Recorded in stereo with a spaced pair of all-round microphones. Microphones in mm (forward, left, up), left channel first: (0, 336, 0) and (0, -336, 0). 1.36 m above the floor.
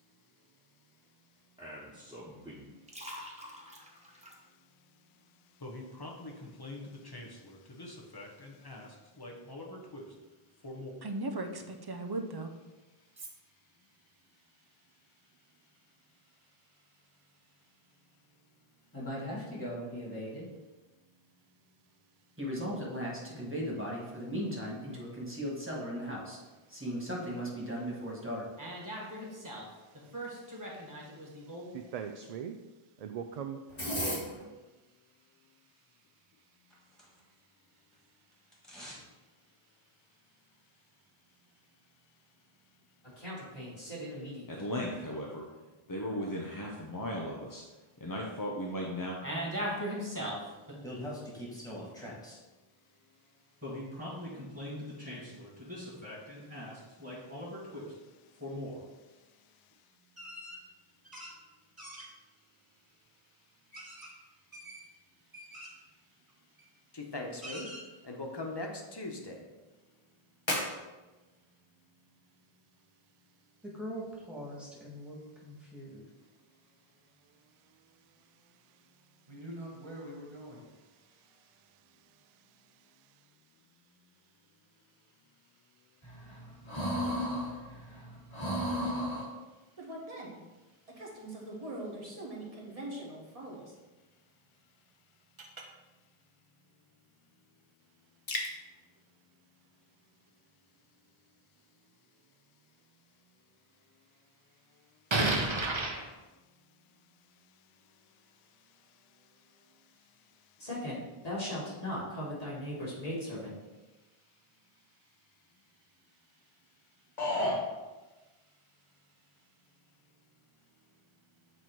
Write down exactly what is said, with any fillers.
and something. Though he promptly complained to the Chancellor to this effect and asked, like Oliver Twist, for more. I never expected I would, though. I might have to go, he evaded. He resolved at last to convey the body for the meantime into a concealed cellar in the house, seeing something must be done before his daughter. And after himself, the first to recognize it was the old... He thanks me, and will come... A counterpane said it immediately. At length, however, they were within half a mile of us, and I thought we might now... And after himself... Build house to keep snow off tracks. Though he promptly complained to the Chancellor to this effect and asked, like Oliver Twist, for more. She thanks me, and will come next Tuesday. The girl paused and looked confused. We knew not where we were going. But what then? The customs of the world are so many conventional follies. Second, thou shalt not covet thy neighbor's maidservant.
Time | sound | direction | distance
1.6 | a man speaking | 5° right (ahead or behind) | 1.0 m
2.9 | a splash | 10° right (ahead or behind) | 0.8 m
5.6 | a man speaking | 35° left (ahead or behind) | 1.0 m
11.0 | a woman speaking | 40° right (ahead or behind) | 0.5 m
13.2 | cutlery clinking | 35° right (ahead or behind) | 0.6 m
18.9 | a man speaking | 30° left (ahead or behind) | 2.5 m
22.4 | a man speaking | 20° right (ahead or behind) | 1.5 m
28.6 | a man speaking | 30° right (ahead or behind) | 1.6 m
31.7 | a man speaking | 70° right (ahead or behind) | 0.5 m
33.7 | a zipper | 75° left (ahead or behind) | 2.0 m
36.7 | tearing paper | centre (ahead or behind) | 1.6 m
43.0 | a man speaking | 55° left (ahead or behind) | 3 m
44.5 | a man speaking | 30° left (ahead or behind) | 0.6 m
49.2 | a man speaking | 30° right (ahead or behind) | 1.4 m
50.8 | a man speaking | 5° left (ahead or behind) | 1.6 m
53.6 | a man speaking | 25° right (ahead or behind) | 1.7 m
60.2 | a squeak | 30° right (ahead or behind) | 2 m
66.9 | a man speaking | 40° left (ahead or behind) | 0.9 m
70.5 | a clap | 40° left (ahead or behind) | 1.1 m
73.6 | a woman speaking | centre (ahead or behind) | 1.5 m
79.3 | a man speaking | 45° right (ahead or behind) | 1.5 m
86.0 | breathing | 65° left (ahead or behind) | 2.5 m
89.8 | a woman speaking | 60° right (ahead or behind) | 1.4 m
95.4 | a clink | 45° right (ahead or behind) | 0.7 m
98.3 | dripping | 60° left (ahead or behind) | 0.9 m
105.1 | an explosion | 45° right (ahead or behind) | 0.8 m
110.6 | a woman speaking | 70° left (ahead or behind) | 2.5 m
117.2 | a shout | 75° left (ahead or behind) | 1.2 m